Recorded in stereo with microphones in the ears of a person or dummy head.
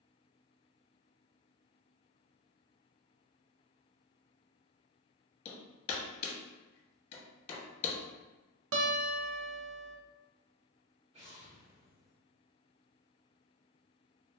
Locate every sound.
5.5 s hammering: 35° left (ahead or behind), 1.2 m
8.7 s a guitar: 75° right (ahead or behind), 0.7 m
11.1 s an explosion: 30° right (ahead or behind), 0.8 m